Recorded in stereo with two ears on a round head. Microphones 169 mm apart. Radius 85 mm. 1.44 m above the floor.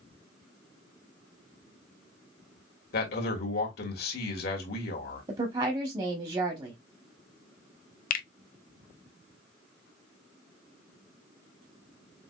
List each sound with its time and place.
2.9 s a man speaking: 60° left (ahead or behind), 1.5 m
5.3 s a woman speaking: 25° right (ahead or behind), 0.8 m
8.1 s a finger snap: 50° left (ahead or behind), 0.6 m